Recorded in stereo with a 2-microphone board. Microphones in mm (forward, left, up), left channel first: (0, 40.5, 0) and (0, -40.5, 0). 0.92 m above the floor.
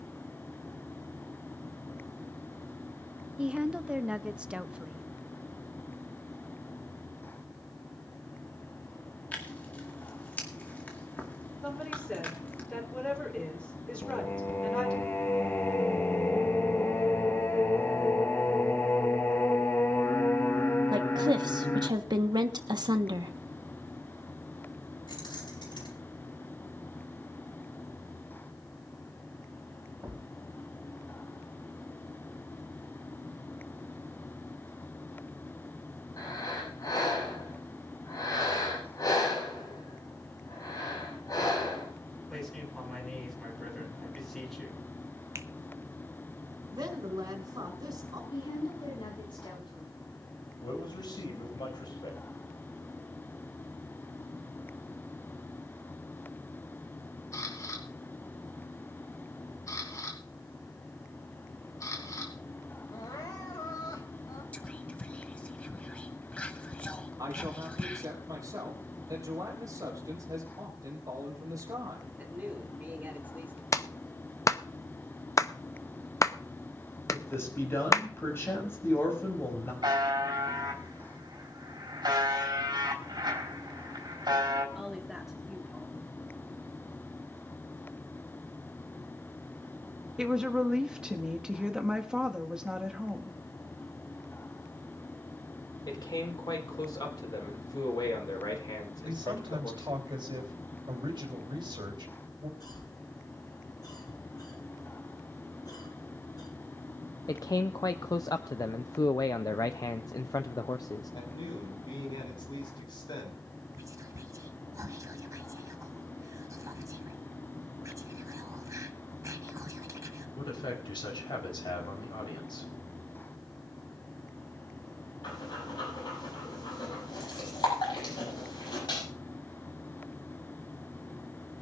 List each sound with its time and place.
3.4 s a woman speaking: 15° right (ahead or behind), 0.5 m
9.3 s tearing paper: 20° left (ahead or behind), 2 m
11.6 s a woman speaking: 15° left (ahead or behind), 3.5 m
14.0 s singing: 25° left (ahead or behind), 1.1 m
20.9 s a woman speaking: 65° right (ahead or behind), 1.2 m
25.1 s keys jangling: 80° left, 5 m
30.0 s a thud: 45° right (ahead or behind), 2 m
36.2 s breathing: 50° left (ahead or behind), 8 m
42.3 s a man speaking: 10° left (ahead or behind), 7.5 m
45.4 s a finger snap: 40° right (ahead or behind), 0.9 m
46.7 s a woman speaking: 60° right (ahead or behind), 5 m
48.3 s a woman speaking: 80° left, 9 m
50.6 s a man speaking: 70° left (ahead or behind), 5.5 m
57.3 s a camera shutter: 45° left (ahead or behind), 3 m
62.9 s crying: 60° left (ahead or behind), 2.5 m
64.5 s whispering: 15° left (ahead or behind), 0.8 m
67.2 s a man speaking: 50° right (ahead or behind), 4.5 m
72.2 s a man speaking: 25° right (ahead or behind), 3.5 m
73.7 s a clap: 40° left (ahead or behind), 0.7 m
77.1 s a man speaking: 30° left (ahead or behind), 6 m
79.8 s a buzzer: 70° right (ahead or behind), 4 m
84.8 s a woman speaking: 5° right (ahead or behind), 1.8 m
90.2 s a woman speaking: 10° right (ahead or behind), 1.5 m
95.9 s a man speaking: 60° left (ahead or behind), 4 m
99.0 s a man speaking: 80° right, 3 m
102.6 s a cough: 55° left (ahead or behind), 9 m
107.3 s a man speaking: 50° left (ahead or behind), 0.5 m
111.1 s a man speaking: 80° left, 5.5 m
113.8 s whispering: 40° right (ahead or behind), 1.1 m
120.4 s a man speaking: 85° left, 4 m
125.2 s breathing: 70° left (ahead or behind), 8 m